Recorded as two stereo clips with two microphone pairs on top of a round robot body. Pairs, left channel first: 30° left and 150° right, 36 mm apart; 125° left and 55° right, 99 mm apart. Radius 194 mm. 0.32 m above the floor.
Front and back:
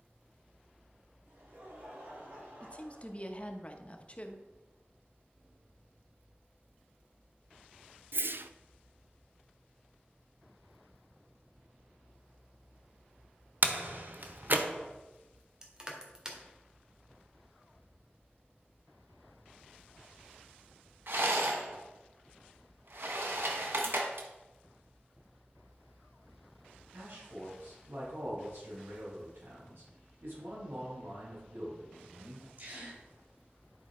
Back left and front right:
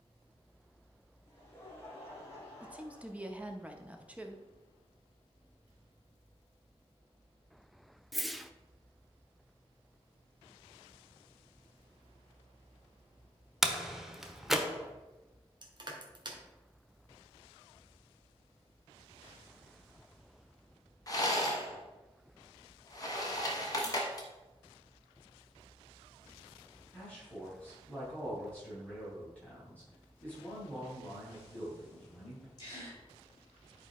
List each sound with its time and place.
1.2 s laughter: 170° right, 4.5 m; by 3.6 s 175° right, 6 m
2.6 s a woman speaking: 5° left, 1.3 m
8.1 s a whoosh: 145° right, 0.6 m
13.6 s a door slam: 140° right, 1.2 m
15.6 s crushing: 90° right, 2.0 m
21.1 s a rattle: 175° right, 1.3 m
26.9 s a man speaking: 155° right, 4 m
32.6 s a gasp: 175° left, 4 m